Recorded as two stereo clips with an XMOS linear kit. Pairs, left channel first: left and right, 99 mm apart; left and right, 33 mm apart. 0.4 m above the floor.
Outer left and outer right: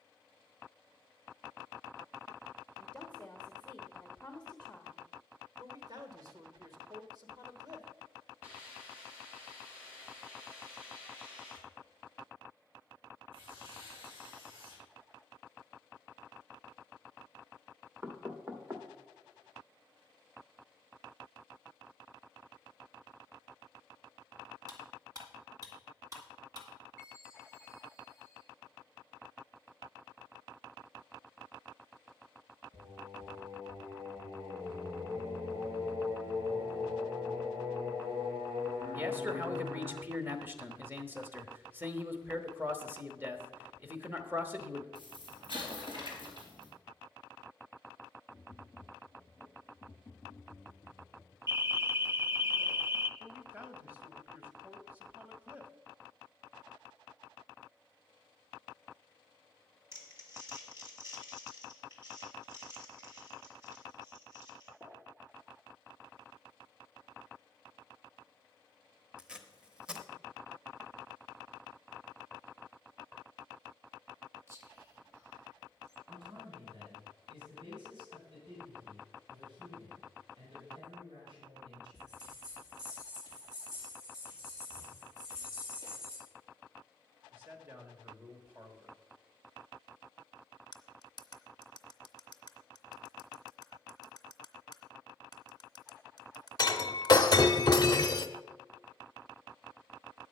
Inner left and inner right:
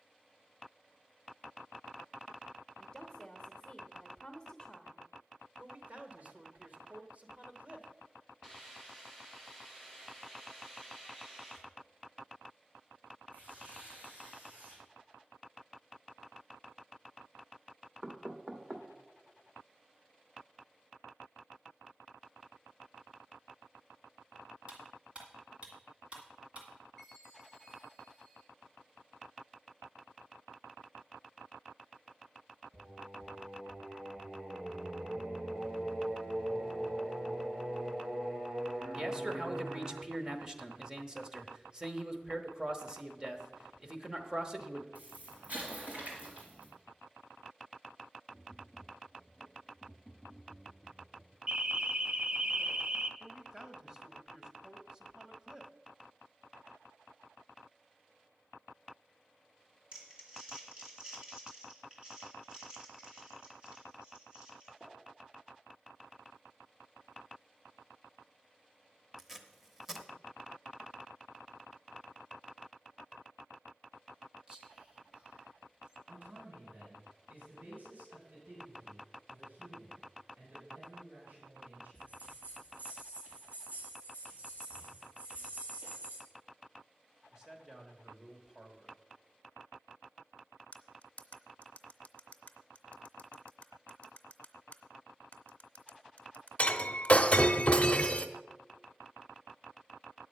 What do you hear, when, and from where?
2.8 s a woman speaking: 10° left (ahead or behind), 1.0 m
5.6 s a man speaking: 45° right (ahead or behind), 1.1 m
8.4 s a hiss: 20° right (ahead or behind), 5.5 m
13.3 s tearing paper: 65° right (ahead or behind), 5 m
18.0 s knocking: 20° right (ahead or behind), 1.0 m
24.7 s cutlery clinking: 40° right (ahead or behind), 2.0 m
27.0 s a chime: 10° right (ahead or behind), 3.5 m
32.7 s singing: 85° right, 6 m
39.0 s a man speaking: 20° right (ahead or behind), 0.9 m
45.0 s an explosion: 55° right (ahead or behind), 3 m
48.3 s tapping: 15° left (ahead or behind), 1.3 m
51.5 s an alarm: 35° right (ahead or behind), 0.8 m
53.2 s a man speaking: 25° right (ahead or behind), 0.9 m
59.9 s crumpling: 30° right (ahead or behind), 2.5 m
64.8 s a pop: 30° right (ahead or behind), 4 m
69.2 s tape being pulled: 10° right (ahead or behind), 0.9 m
74.5 s whispering: 30° right (ahead or behind), 1.9 m
76.1 s a man speaking: 65° right (ahead or behind), 3.5 m
81.9 s a bell: 50° right (ahead or behind), 5 m
87.3 s a man speaking: 20° right (ahead or behind), 1.4 m
90.7 s cutlery clinking: 50° left (ahead or behind), 0.7 m
96.6 s breaking glass: 45° left (ahead or behind), 0.7 m